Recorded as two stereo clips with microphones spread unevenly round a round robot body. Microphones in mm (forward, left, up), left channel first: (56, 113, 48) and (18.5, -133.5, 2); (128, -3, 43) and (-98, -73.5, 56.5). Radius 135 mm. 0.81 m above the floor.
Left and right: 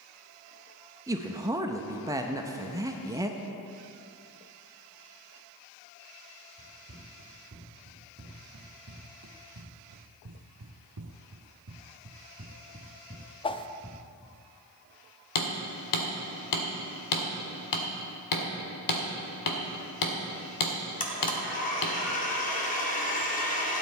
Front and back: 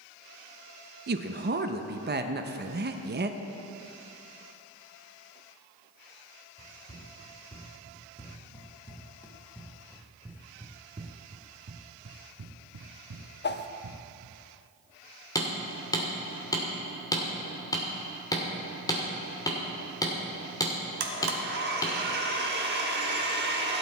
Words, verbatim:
You can hardly be bad enough for that yet.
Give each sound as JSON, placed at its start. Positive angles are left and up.
{"t": 1.1, "sound": "a man speaking", "azimuth_deg": -155, "distance_m": 0.8}
{"t": 6.6, "sound": "running footsteps", "azimuth_deg": -40, "distance_m": 3.0}
{"t": 13.4, "sound": "a whoosh", "azimuth_deg": 5, "distance_m": 0.5}
{"t": 15.3, "sound": "hammering", "azimuth_deg": 95, "distance_m": 1.9}
{"t": 21.0, "sound": "a blender", "azimuth_deg": 145, "distance_m": 1.1}